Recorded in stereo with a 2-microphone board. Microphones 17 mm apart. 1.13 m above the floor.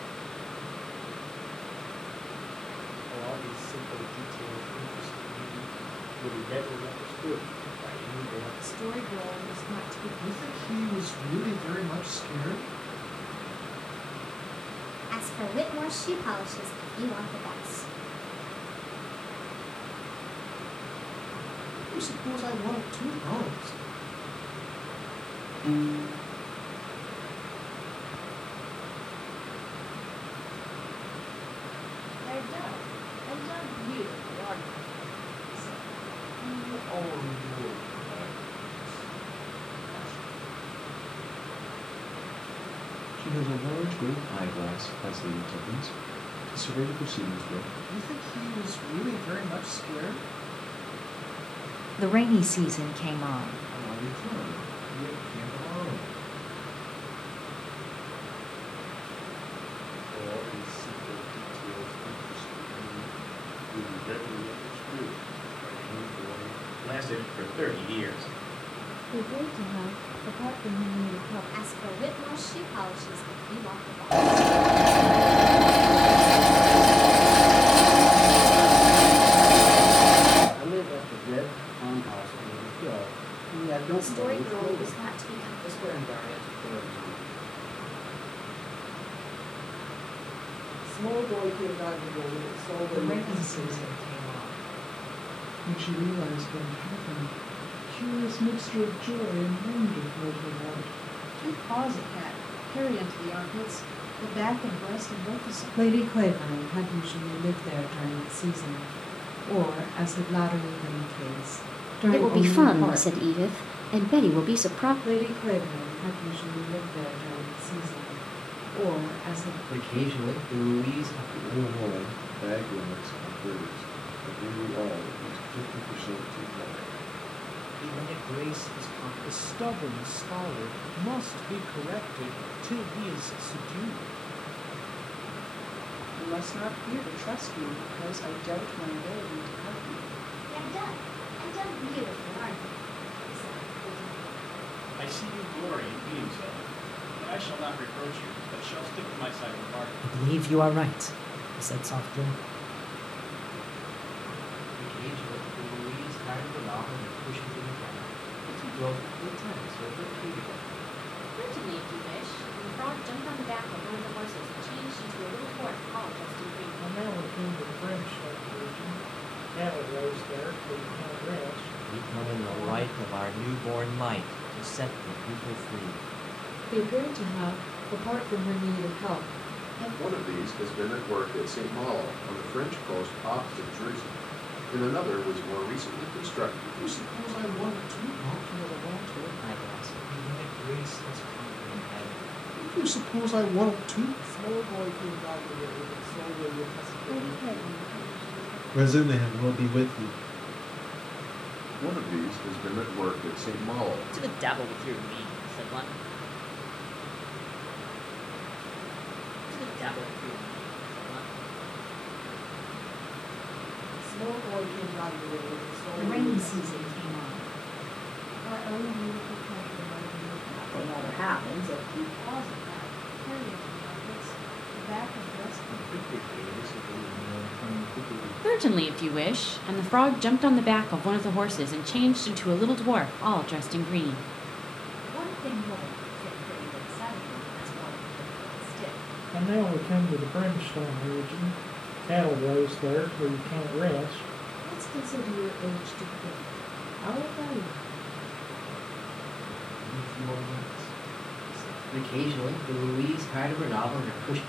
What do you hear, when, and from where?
3.1 s a man speaking: 25° right (ahead or behind), 1.6 m
8.6 s a woman speaking: 30° left (ahead or behind), 0.9 m
10.2 s a man speaking: 75° right (ahead or behind), 1.3 m
15.1 s a woman speaking: 10° left (ahead or behind), 1.3 m
21.7 s a man speaking: centre (ahead or behind), 1.8 m
25.6 s a piano: 60° left (ahead or behind), 1.3 m
32.2 s a woman speaking: 20° left (ahead or behind), 1.7 m
36.4 s a man speaking: 35° left (ahead or behind), 1.8 m
43.2 s a man speaking: 40° left (ahead or behind), 0.8 m
47.9 s a man speaking: 45° right (ahead or behind), 1.4 m
52.0 s a woman speaking: 35° left (ahead or behind), 0.5 m
53.7 s a man speaking: 35° right (ahead or behind), 1.8 m
60.1 s a man speaking: 50° left (ahead or behind), 0.9 m
66.8 s a man speaking: 20° right (ahead or behind), 1.4 m
69.1 s a woman speaking: 10° right (ahead or behind), 0.6 m
71.5 s a woman speaking: 5° left (ahead or behind), 1.1 m
74.1 s a drill: 5° right (ahead or behind), 3 m
80.6 s a man speaking: centre (ahead or behind), 1.2 m
84.0 s a woman speaking: 50° left (ahead or behind), 1.2 m
85.6 s a man speaking: 5° left (ahead or behind), 1.9 m
90.8 s a woman speaking: 5° right (ahead or behind), 2.0 m
92.9 s a woman speaking: 60° left (ahead or behind), 1.1 m
95.7 s a woman speaking: 25° right (ahead or behind), 1.1 m
101.4 s a woman speaking: 15° left (ahead or behind), 1.3 m
105.8 s a woman speaking: 20° left (ahead or behind), 1.2 m
112.1 s a woman speaking: 65° right (ahead or behind), 0.6 m
115.0 s a woman speaking: 45° right (ahead or behind), 1.2 m
119.7 s a man speaking: 20° right (ahead or behind), 2 m
121.3 s a man speaking: 55° right (ahead or behind), 1.1 m
127.8 s a man speaking: 70° right (ahead or behind), 1.0 m
129.3 s a man speaking: 70° right (ahead or behind), 0.6 m
136.2 s a woman speaking: 45° left (ahead or behind), 1.0 m
140.5 s a woman speaking: 10° right (ahead or behind), 1.5 m
145.0 s a man speaking: 10° right (ahead or behind), 1.6 m
150.0 s a man speaking: 10° right (ahead or behind), 0.6 m
154.8 s a man speaking: 15° right (ahead or behind), 1.7 m
161.4 s a woman speaking: 5° right (ahead or behind), 2.5 m
166.8 s a man speaking: 45° left (ahead or behind), 1.3 m
171.9 s a man speaking: 10° left (ahead or behind), 0.6 m
176.7 s a woman speaking: 50° left (ahead or behind), 1.3 m
180.0 s a man speaking: 15° left (ahead or behind), 2 m
186.6 s a man speaking: 15° right (ahead or behind), 3 m
188.4 s a man speaking: 45° left (ahead or behind), 0.8 m
190.1 s a man speaking: 15° right (ahead or behind), 3 m
192.6 s a man speaking: 20° right (ahead or behind), 1.0 m
194.2 s a woman speaking: 15° left (ahead or behind), 0.7 m
197.1 s a woman speaking: 35° left (ahead or behind), 0.7 m
198.7 s a man speaking: 10° right (ahead or behind), 0.7 m
201.8 s a man speaking: 65° right (ahead or behind), 0.7 m
204.1 s a man speaking: 35° right (ahead or behind), 0.6 m
209.5 s a man speaking: 15° left (ahead or behind), 1.6 m
214.0 s a woman speaking: 20° right (ahead or behind), 1.3 m
216.0 s a woman speaking: 10° left (ahead or behind), 3 m
218.4 s a woman speaking: 40° left (ahead or behind), 1.3 m
220.5 s a woman speaking: 55° left (ahead or behind), 0.8 m
221.9 s a woman speaking: 45° right (ahead or behind), 1.5 m
225.7 s a man speaking: 5° right (ahead or behind), 1.3 m
228.4 s a woman speaking: 25° left (ahead or behind), 0.5 m
235.0 s a woman speaking: 20° left (ahead or behind), 1.7 m
239.3 s a man speaking: 60° right (ahead or behind), 0.7 m
244.7 s a woman speaking: 20° right (ahead or behind), 2.5 m
249.6 s a man speaking: 10° left (ahead or behind), 1.9 m
251.9 s a man speaking: 15° right (ahead or behind), 1.6 m